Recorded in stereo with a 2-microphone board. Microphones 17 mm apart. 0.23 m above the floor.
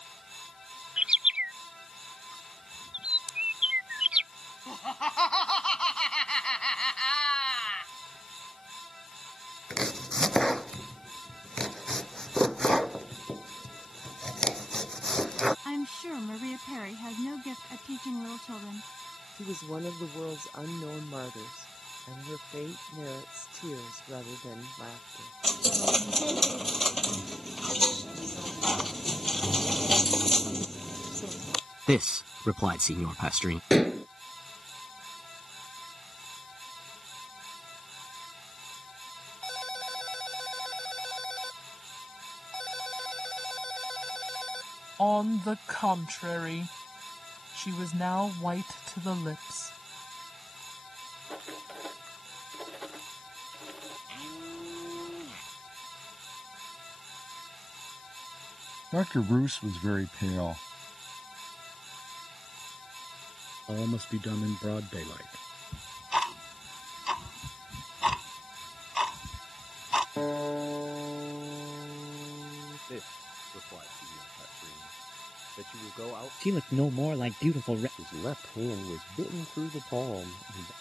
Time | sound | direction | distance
1.0 | a bird | 65° right (ahead or behind) | ?
3.3 | a pop | 20° right (ahead or behind) | ?
4.7 | laughter | 50° left (ahead or behind) | ?
9.7 | chopping | 40° left (ahead or behind) | ?
15.7 | a woman speaking | 40° right (ahead or behind) | ?
19.4 | a woman speaking | 50° right (ahead or behind) | ?
25.4 | a dropped coin | 25° left (ahead or behind) | ?
31.9 | a man speaking | 55° right (ahead or behind) | ?
33.7 | dishes clattering | 10° left (ahead or behind) | ?
39.4 | a ringtone | 30° left (ahead or behind) | ?
45.0 | a woman speaking | 10° right (ahead or behind) | ?
51.3 | writing | 10° right (ahead or behind) | ?
54.1 | a blender | 45° left (ahead or behind) | ?
58.9 | a man speaking | 35° right (ahead or behind) | ?
63.7 | a man speaking | 55° left (ahead or behind) | ?
65.7 | ticking | 40° right (ahead or behind) | ?
70.2 | a guitar | 30° left (ahead or behind) | ?
72.9 | a man speaking | 85° right | ?
76.4 | a man speaking | 10° left (ahead or behind) | ?
78.0 | a man speaking | 10° right (ahead or behind) | ?